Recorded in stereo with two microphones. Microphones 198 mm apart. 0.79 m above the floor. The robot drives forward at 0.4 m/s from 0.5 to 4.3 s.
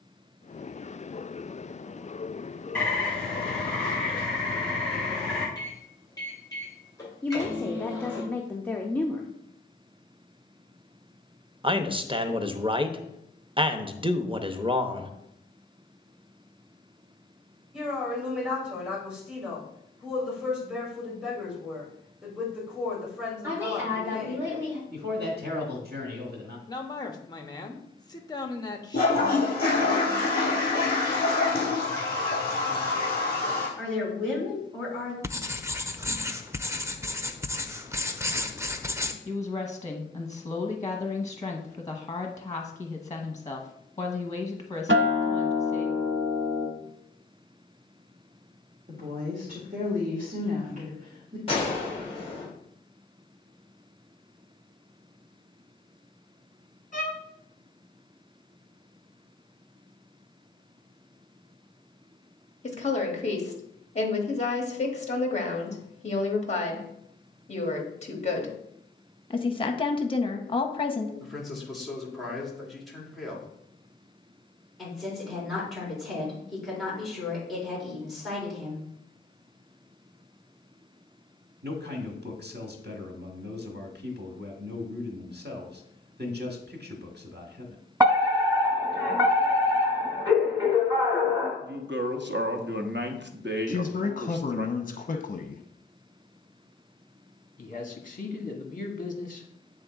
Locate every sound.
2.8 s a bird: 5° left (ahead or behind), 2.5 m
5.5 s a microwave: 15° left (ahead or behind), 2.5 m
7.2 s a woman speaking: 10° left (ahead or behind), 0.6 m
11.6 s a man speaking: 25° right (ahead or behind), 0.6 m
17.7 s a woman speaking: 5° right (ahead or behind), 4 m
23.4 s a woman speaking: 15° right (ahead or behind), 2 m
24.9 s a man speaking: 55° right (ahead or behind), 1.2 m
26.7 s a man speaking: 20° left (ahead or behind), 0.9 m
28.9 s a toilet flushing: 50° left (ahead or behind), 4 m
33.8 s a woman speaking: 5° left (ahead or behind), 4 m
35.2 s writing: 15° right (ahead or behind), 0.5 m
39.2 s a woman speaking: 15° left (ahead or behind), 0.8 m
44.9 s a guitar: 75° right (ahead or behind), 1.5 m
48.9 s a woman speaking: 45° right (ahead or behind), 2 m
51.5 s a gunshot: 30° left (ahead or behind), 2 m
56.9 s a violin: 45° left (ahead or behind), 1.1 m
62.6 s a woman speaking: 35° left (ahead or behind), 1.3 m
69.3 s a woman speaking: 25° left (ahead or behind), 0.7 m
71.2 s a man speaking: centre (ahead or behind), 1.8 m
74.8 s a woman speaking: centre (ahead or behind), 3.5 m
81.6 s a man speaking: 60° right (ahead or behind), 1.3 m
88.0 s a fire alarm: 20° right (ahead or behind), 1.5 m
91.6 s a woman speaking: 65° right (ahead or behind), 0.7 m
93.7 s a man speaking: 40° left (ahead or behind), 0.5 m
97.6 s a man speaking: 45° left (ahead or behind), 1.3 m